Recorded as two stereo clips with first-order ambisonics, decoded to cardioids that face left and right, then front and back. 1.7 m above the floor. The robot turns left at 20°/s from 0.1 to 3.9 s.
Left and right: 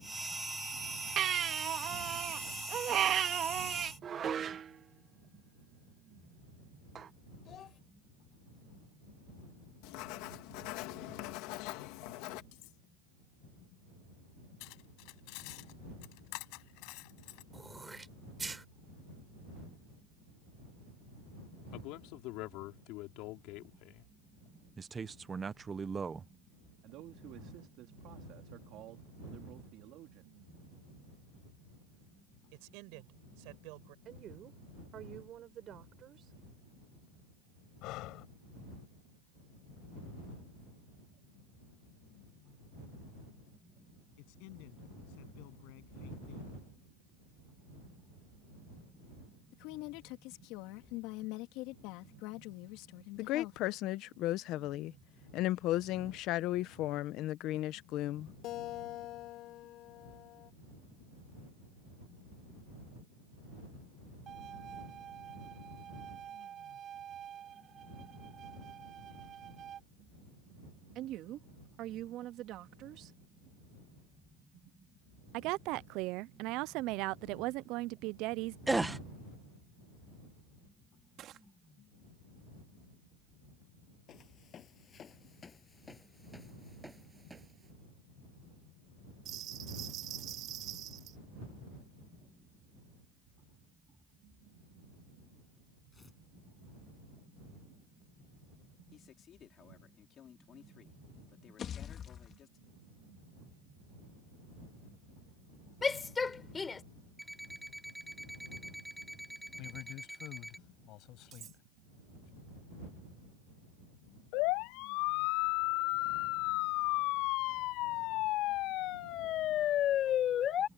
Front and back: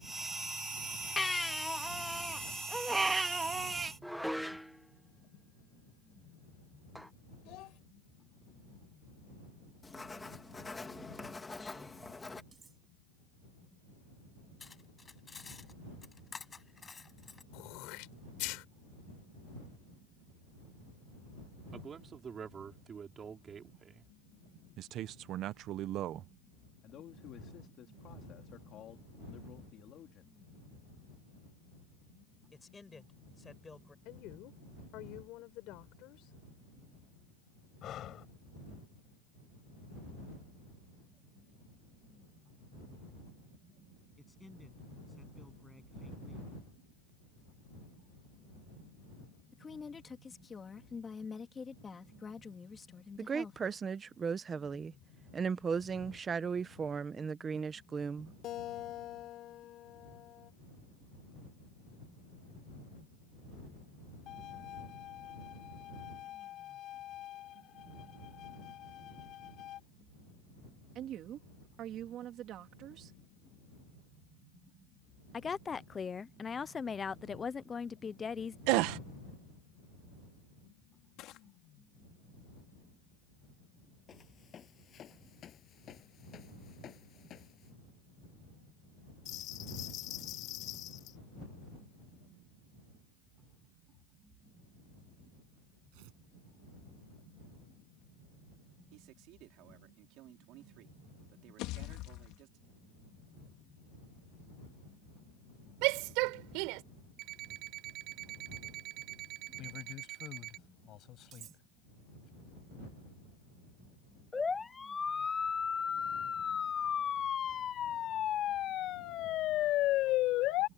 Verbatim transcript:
A glimpse of the river through a dull gateway. His tastes were naturally low. And those who assist this process are called liberal theologians. It's ended, said Bill Gray. And you? Are you one of the doctors? It's ended, said Bill Gregg faintly. The Queen undertook his cure, and by a medicated bath gradually restored him to health. The great personage rose heavily, an imposing, shadowy form in the greenish gloom. And you? Are you one of the doctors? I got that clear, and I also made out that it wasn't going to be Daddy's... Ugh. He succeeded, however, in killing twenty-three, but they were scattered over a distance. Mister Penis! We've reduced food, also sleep.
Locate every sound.
1.2 s a baby crying: 70° right; by 3.9 s 125° right
4.0 s dishes clattering: 95° right
7.5 s a child speaking: 35° left
9.8 s writing: 80° left
12.5 s cutlery clinking: 105° left
14.6 s cutlery clinking: 75° left
17.5 s throat clearing: 10° right
21.7 s a man speaking: 115° left
24.8 s a man speaking: 155° right
26.8 s a man speaking: 50° right
32.5 s a man speaking: 80° right
34.0 s a woman speaking: 35° right
37.8 s breathing: 55° left
44.2 s a man speaking: 85° left
49.5 s a woman speaking: 75° left
53.2 s a woman speaking: 115° left
58.4 s a guitar: 50° left
64.3 s a violin: 40° right
71.0 s a woman speaking: 135° right
75.3 s a woman speaking: 70° right
78.7 s a gasp: 175° right
81.2 s crushing: 40° right
84.1 s footsteps: 55° left; by 87.7 s 25° right
89.2 s a bell: 40° right
95.9 s tearing paper: 170° left
98.9 s a man speaking: 145° left
101.6 s a pop: 30° left
105.8 s a shout: 165° left
107.2 s an alarm clock: straight behind
109.6 s a man speaking: 50° left
111.3 s cutlery clinking: 140° right
114.3 s a siren: 80° left; by 120.7 s 30° left